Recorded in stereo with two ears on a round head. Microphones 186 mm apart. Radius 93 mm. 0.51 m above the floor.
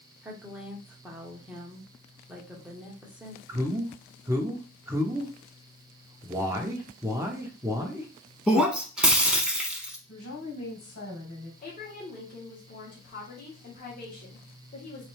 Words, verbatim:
Her glance followed him like a beneficent... Who? Who? Who? Why? Why? Why? Whoops! Jean remained silent. And Abraham Lincoln was born to poverty and privation, but he was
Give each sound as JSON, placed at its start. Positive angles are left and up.
{"t": 0.2, "sound": "a woman speaking", "side_deg": -5, "distance_m": 1.2}
{"t": 3.5, "sound": "a man speaking", "side_deg": -15, "distance_m": 0.9}
{"t": 8.5, "sound": "breaking glass", "side_deg": -5, "distance_m": 0.7}
{"t": 10.1, "sound": "a woman speaking", "side_deg": 70, "distance_m": 2.0}
{"t": 11.6, "sound": "a woman speaking", "side_deg": 40, "distance_m": 1.5}